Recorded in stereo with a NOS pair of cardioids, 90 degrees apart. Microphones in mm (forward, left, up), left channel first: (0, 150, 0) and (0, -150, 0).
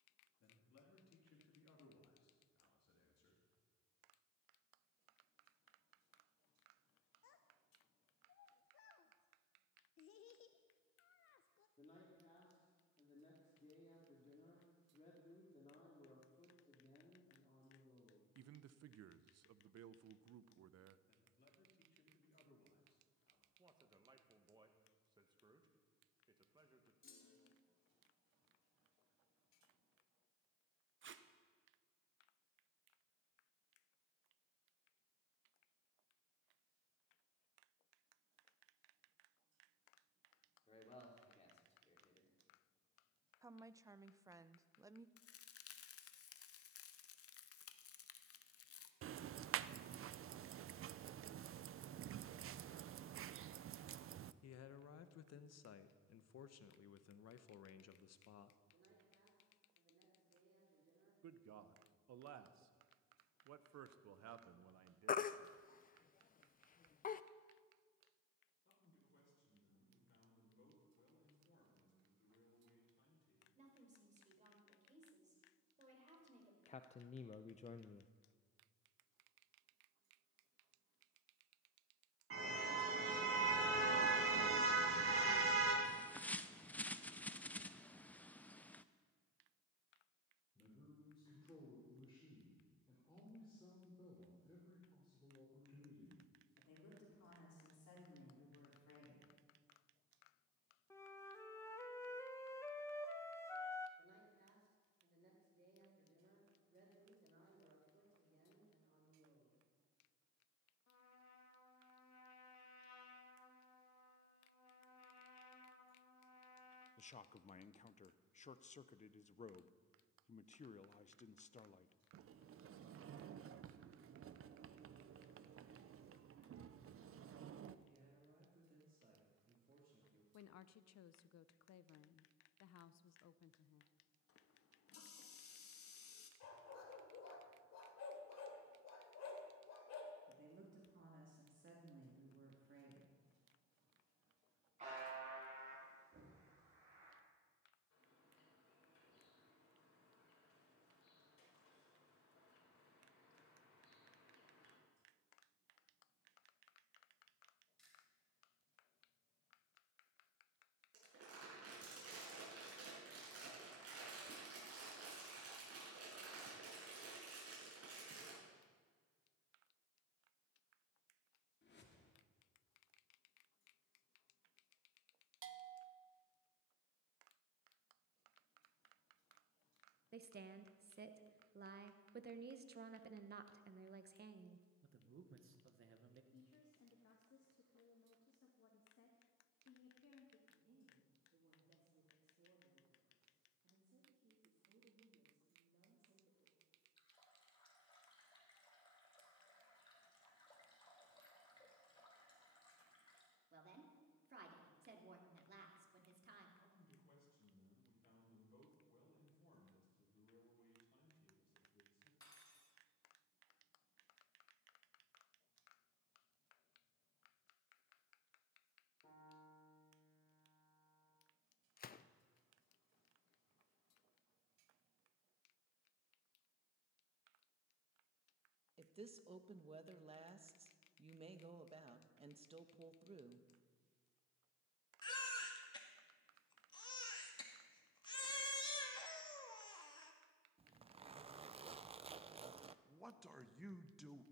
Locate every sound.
0.4 s a man speaking: 60° left, 2.5 m
7.2 s a child speaking: 50° left, 0.7 m
11.8 s a man speaking: 25° left, 3 m
18.4 s a man speaking: 65° right, 0.7 m
21.1 s a man speaking: 35° left, 3.5 m
23.6 s a man speaking: 15° right, 1.8 m
27.0 s a clunk: 45° left, 2.5 m
31.0 s tape being pulled: 45° right, 0.9 m
40.7 s a man speaking: 20° left, 3.5 m
43.4 s a woman speaking: 10° right, 0.6 m
45.2 s a crack: 55° left, 0.9 m
49.0 s ticking: 50° right, 0.5 m
54.4 s a man speaking: 60° left, 1.0 m
58.7 s a man speaking: 50° right, 3.5 m
61.2 s a man speaking: 70° right, 1.0 m
65.1 s a baby crying: 30° left, 0.5 m
68.7 s a man speaking: 40° left, 6 m
73.5 s a woman speaking: 25° right, 4.5 m
76.7 s a man speaking: 25° left, 0.6 m
82.3 s a car horn: 50° right, 4 m
85.8 s a bird: 5° left, 0.5 m
90.5 s a man speaking: 15° left, 4 m
96.6 s a woman speaking: 70° left, 4.5 m
100.9 s a flute: 10° left, 1.0 m
104.0 s a man speaking: 35° right, 6.5 m
110.9 s a trumpet: 65° left, 2.5 m
117.0 s a man speaking: 25° left, 0.6 m
122.1 s a sliding door: 50° right, 0.7 m
127.8 s a man speaking: 30° right, 3 m
130.3 s a woman speaking: 65° left, 0.7 m
134.3 s a running tap: 50° left, 1.5 m
136.4 s a dog barking: 65° left, 2.5 m
140.3 s a woman speaking: 40° right, 2.5 m
144.8 s a buzzer: 25° right, 7.5 m
146.1 s knocking: 40° right, 3 m
147.9 s a bird: 70° left, 5 m
157.8 s chewing: straight ahead, 5.5 m
160.9 s crumpling: 55° right, 6.5 m
171.6 s a whoosh: 40° left, 2 m
175.4 s a bell: 45° right, 1.0 m
180.1 s a woman speaking: 35° right, 1.2 m
184.8 s a man speaking: 45° right, 1.6 m
186.3 s a woman speaking: 55° left, 2 m
190.5 s a woman speaking: 50° right, 3 m
197.0 s a running tap: 15° left, 3.5 m
203.5 s a woman speaking: 35° right, 3 m
206.6 s a man speaking: 30° left, 6.5 m
212.2 s cutlery clinking: 15° left, 4 m
219.0 s a piano: 25° left, 6.5 m
221.8 s a gunshot: 30° left, 0.5 m
228.8 s a woman speaking: 20° right, 1.1 m
235.0 s a baby crying: 15° left, 1.9 m
240.6 s a zipper: 20° right, 0.5 m
242.8 s a man speaking: straight ahead, 1.2 m